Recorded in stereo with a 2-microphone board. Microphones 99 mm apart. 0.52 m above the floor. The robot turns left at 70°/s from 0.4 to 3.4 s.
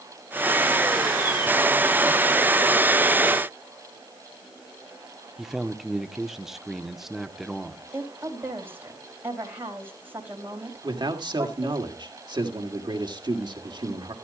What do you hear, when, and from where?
5.4 s a man speaking: 5° right (ahead or behind), 0.8 m
7.9 s a woman speaking: 20° right (ahead or behind), 4 m
10.8 s a man speaking: 45° right (ahead or behind), 1.6 m